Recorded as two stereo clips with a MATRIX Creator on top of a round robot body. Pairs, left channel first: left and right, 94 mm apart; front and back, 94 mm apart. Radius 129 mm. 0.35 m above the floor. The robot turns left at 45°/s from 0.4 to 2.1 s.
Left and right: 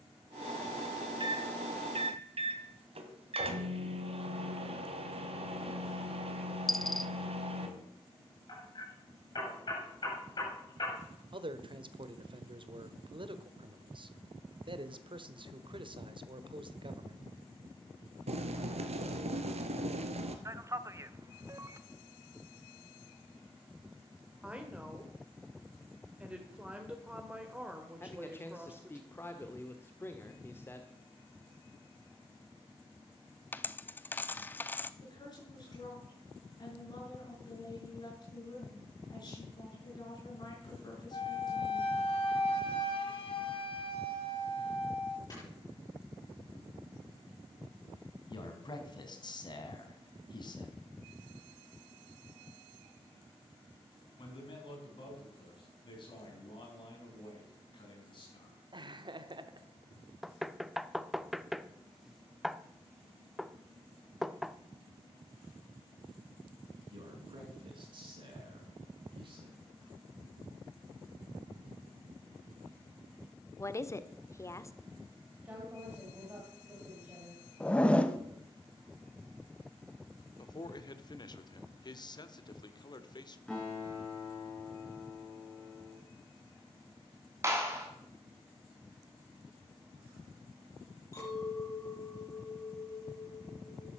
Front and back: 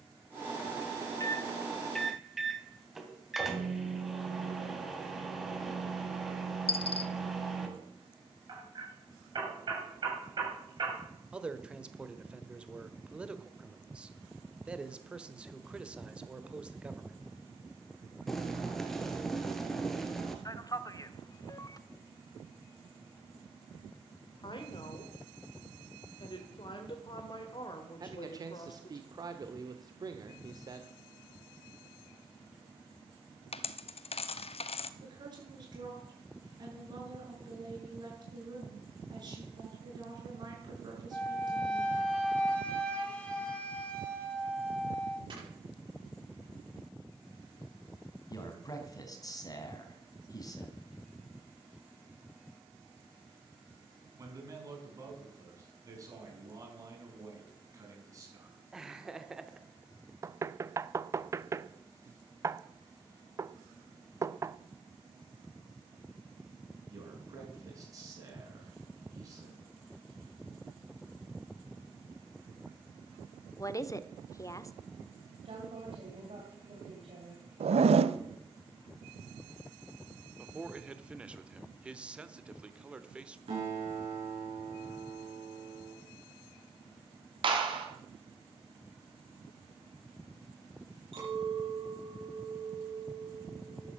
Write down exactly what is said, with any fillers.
Other transported offenders were political criminals, that is, persons who criticize or oppose the government. Right on top of you. I know. And it climbed upon my arm when Having she lay a chance to speak the... privately with Springer, he said, The curtain was dropped, and the mother of the lady left the room, as she thought her daughter might prefer to speak to me. Your breakfast, sir, he said. When the men looked above the cliffs, they saw a long line of white cutting the sky. Your breakfast, sir, he said. What is it? He asked. Down Fullerton, we're about to look at each other. Before it had finished with him, his sensitively colored face...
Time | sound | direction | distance
1.2 | a microwave | 55° right | 2.5 m
6.7 | a dropped coin | straight ahead | 0.6 m
8.5 | hammering | 135° left | 9 m
11.3 | a man speaking | 105° right | 1.5 m
18.3 | boiling | 85° right | 1.4 m
20.4 | a man speaking | 40° right | 1.2 m
24.4 | a woman speaking | 15° right | 2 m
28.0 | a man speaking | 150° left | 1.2 m
33.5 | a dropped coin | 20° left | 0.5 m
35.0 | a woman speaking | 135° left | 7 m
41.1 | a flute | 80° left | 3 m
45.3 | snoring | 145° left | 9.5 m
48.3 | a man speaking | 50° left | 3.5 m
54.2 | a man speaking | 125° left | 5.5 m
58.7 | laughter | 100° right | 1.2 m
60.2 | knocking | 175° right | 0.7 m
66.9 | a man speaking | 125° right | 5.5 m
73.6 | a woman speaking | 40° left | 1.1 m
75.5 | a woman speaking | 160° right | 3.5 m
77.6 | a zipper | 170° left | 0.8 m
80.4 | a man speaking | 105° left | 1.4 m
83.5 | a guitar | 170° left | 8 m
87.4 | a clap | 150° right | 3.5 m
91.1 | a clink | 150° left | 9 m